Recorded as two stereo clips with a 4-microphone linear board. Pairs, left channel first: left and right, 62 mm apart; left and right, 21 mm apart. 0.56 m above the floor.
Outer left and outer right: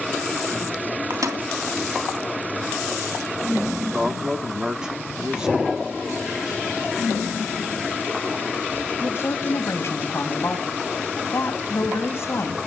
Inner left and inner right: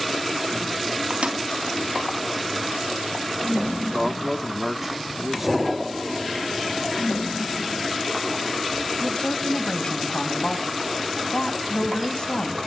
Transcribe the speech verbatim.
Dog welcome merch. Your personal breaking is on the mobile. That's totally fine.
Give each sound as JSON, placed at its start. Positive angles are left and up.
{"t": 1.1, "sound": "a microwave", "side_deg": -70, "distance_m": 3.0}
{"t": 3.9, "sound": "a man speaking", "side_deg": -15, "distance_m": 0.8}
{"t": 9.0, "sound": "a woman speaking", "side_deg": 50, "distance_m": 4.0}